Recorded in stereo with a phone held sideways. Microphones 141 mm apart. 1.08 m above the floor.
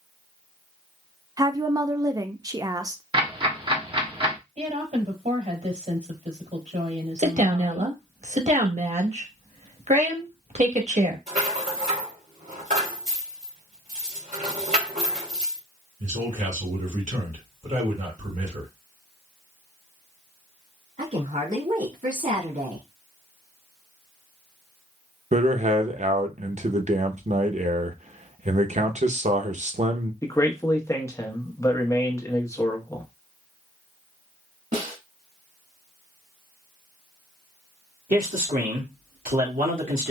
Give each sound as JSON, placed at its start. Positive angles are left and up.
{"t": 1.4, "sound": "a woman speaking", "side_deg": -25, "distance_m": 0.5}
{"t": 3.1, "sound": "ticking", "side_deg": -40, "distance_m": 1.0}
{"t": 4.6, "sound": "a woman speaking", "side_deg": -60, "distance_m": 2.5}
{"t": 7.2, "sound": "a woman speaking", "side_deg": -55, "distance_m": 1.1}
{"t": 11.3, "sound": "a rattle", "side_deg": -70, "distance_m": 2.5}
{"t": 16.0, "sound": "a man speaking", "side_deg": -65, "distance_m": 3.0}
{"t": 21.0, "sound": "a woman speaking", "side_deg": -60, "distance_m": 1.8}
{"t": 25.3, "sound": "a man speaking", "side_deg": -55, "distance_m": 0.7}
{"t": 30.2, "sound": "a man speaking", "side_deg": 20, "distance_m": 1.1}
{"t": 34.7, "sound": "a snare drum", "side_deg": -65, "distance_m": 2.0}
{"t": 38.1, "sound": "a man speaking", "side_deg": -80, "distance_m": 1.8}